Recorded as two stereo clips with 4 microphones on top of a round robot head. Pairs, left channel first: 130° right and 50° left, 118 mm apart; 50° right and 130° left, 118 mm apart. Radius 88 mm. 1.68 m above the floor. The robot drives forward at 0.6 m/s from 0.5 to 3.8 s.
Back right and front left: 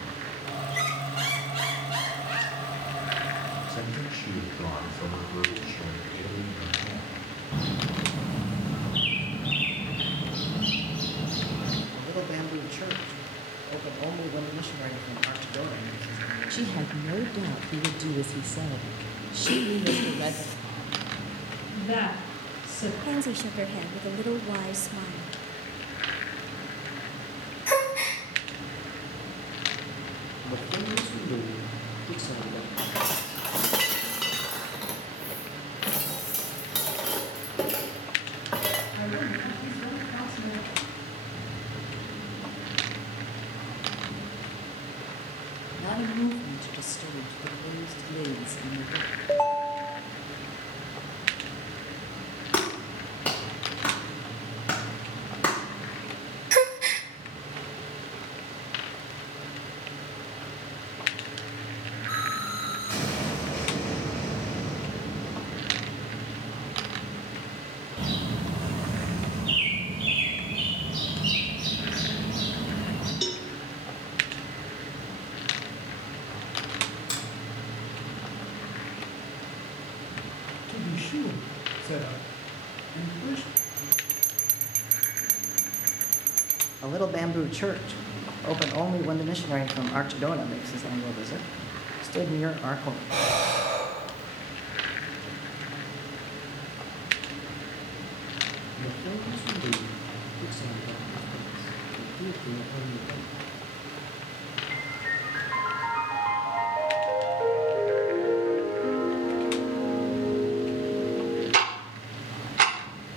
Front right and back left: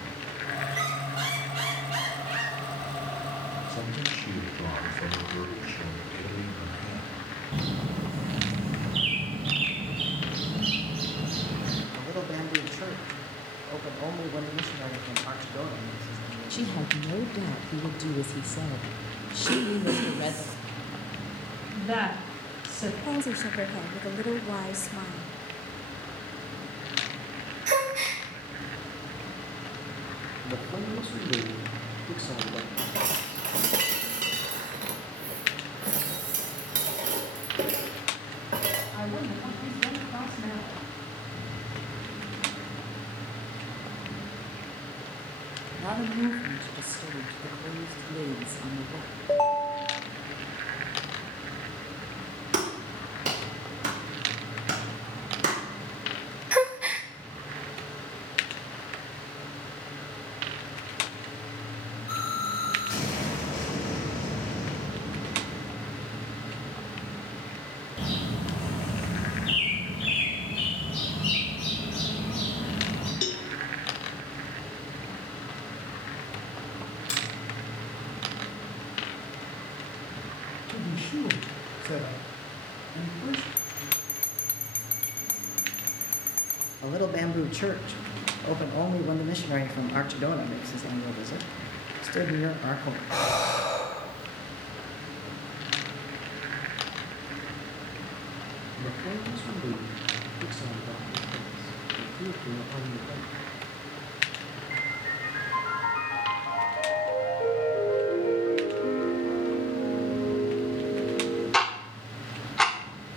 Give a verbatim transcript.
Something she had gone from the bird showing daily in her hand. A little bamboo church, open only when the missionary from Archgoring. She had no doubt he would do as he said. She knew Mister Redmond. That, said Pansy shook her head with a little wise smile. The fingers were moving, it's all about I wonder if he's going across now. Not a movement disturbed the closed blades in the wood. Sure, said I, and pushed. A little bamboo church, open only when the missionary from Archidona makes his annual visit, stood near our home. The flames were moving, fixed on the doctor's face, and fearful upon the bed.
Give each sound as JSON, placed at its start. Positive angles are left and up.
{"t": 0.7, "sound": "a squeak", "azimuth_deg": 70, "distance_m": 2.0}
{"t": 3.7, "sound": "a man speaking", "azimuth_deg": -70, "distance_m": 1.8}
{"t": 7.5, "sound": "a bird", "azimuth_deg": 155, "distance_m": 0.6}
{"t": 12.0, "sound": "a man speaking", "azimuth_deg": 65, "distance_m": 1.2}
{"t": 16.5, "sound": "a woman speaking", "azimuth_deg": 0, "distance_m": 0.7}
{"t": 19.4, "sound": "throat clearing", "azimuth_deg": -160, "distance_m": 0.6}
{"t": 21.7, "sound": "a woman speaking", "azimuth_deg": -145, "distance_m": 2.0}
{"t": 23.0, "sound": "a woman speaking", "azimuth_deg": 20, "distance_m": 0.6}
{"t": 27.7, "sound": "a gasp", "azimuth_deg": 155, "distance_m": 2.5}
{"t": 30.4, "sound": "a man speaking", "azimuth_deg": -130, "distance_m": 1.9}
{"t": 32.8, "sound": "dishes clattering", "azimuth_deg": 140, "distance_m": 1.0}
{"t": 38.9, "sound": "a woman speaking", "azimuth_deg": -125, "distance_m": 2.5}
{"t": 45.8, "sound": "a woman speaking", "azimuth_deg": -155, "distance_m": 1.0}
{"t": 49.3, "sound": "a ringtone", "azimuth_deg": -80, "distance_m": 0.6}
{"t": 52.5, "sound": "a clap", "azimuth_deg": 150, "distance_m": 2.5}
{"t": 56.5, "sound": "a gasp", "azimuth_deg": 50, "distance_m": 0.5}
{"t": 62.1, "sound": "an explosion", "azimuth_deg": -55, "distance_m": 5.0}
{"t": 68.0, "sound": "a bird", "azimuth_deg": -5, "distance_m": 2.5}
{"t": 73.2, "sound": "a cowbell", "azimuth_deg": -40, "distance_m": 1.0}
{"t": 77.1, "sound": "a finger snap", "azimuth_deg": -75, "distance_m": 5.0}
{"t": 80.7, "sound": "a man speaking", "azimuth_deg": -100, "distance_m": 1.6}
{"t": 83.6, "sound": "a bell", "azimuth_deg": 25, "distance_m": 0.5}
{"t": 86.8, "sound": "a man speaking", "azimuth_deg": -40, "distance_m": 0.8}
{"t": 93.1, "sound": "breathing", "azimuth_deg": 15, "distance_m": 1.4}
{"t": 98.8, "sound": "a man speaking", "azimuth_deg": -145, "distance_m": 1.5}
{"t": 104.7, "sound": "a piano", "azimuth_deg": -45, "distance_m": 3.0}
{"t": 111.5, "sound": "ticking", "azimuth_deg": 35, "distance_m": 0.9}